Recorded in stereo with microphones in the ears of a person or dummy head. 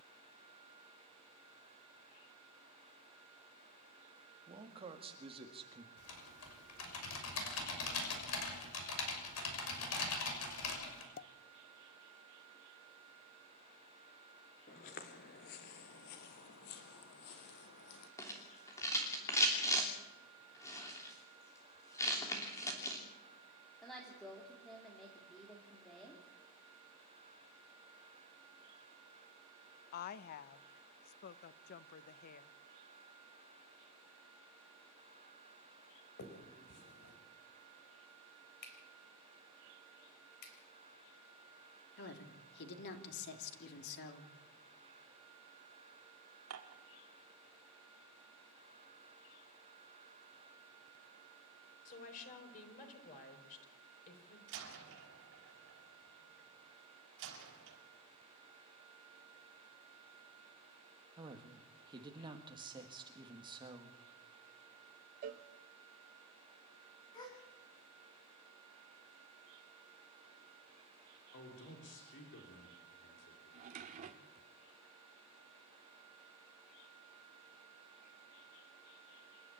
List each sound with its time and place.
4.5 s a man speaking: 25° right (ahead or behind), 2.0 m
6.0 s typing on a keyboard: 80° left, 6 m
11.2 s a pop: 40° left (ahead or behind), 0.5 m
14.7 s footsteps: 20° left (ahead or behind), 1.1 m; by 18.1 s 55° left (ahead or behind), 3.5 m
18.2 s a rattle: 20° left (ahead or behind), 3 m
23.8 s a woman speaking: centre (ahead or behind), 2.5 m
29.9 s a woman speaking: 50° left (ahead or behind), 0.7 m
36.2 s a finger snap: 55° left (ahead or behind), 3.5 m
42.0 s a woman speaking: 65° left (ahead or behind), 3 m
46.5 s dishes clattering: 85° right, 2.0 m
51.9 s a woman speaking: 45° left (ahead or behind), 4 m
54.5 s a door slam: 70° right (ahead or behind), 4.5 m
61.2 s a woman speaking: 20° right (ahead or behind), 2 m
65.2 s a cowbell: 40° right (ahead or behind), 0.9 m
67.1 s a gasp: 20° left (ahead or behind), 4 m
71.3 s a man speaking: 60° left (ahead or behind), 3.5 m
73.5 s a drawer: 35° right (ahead or behind), 1.4 m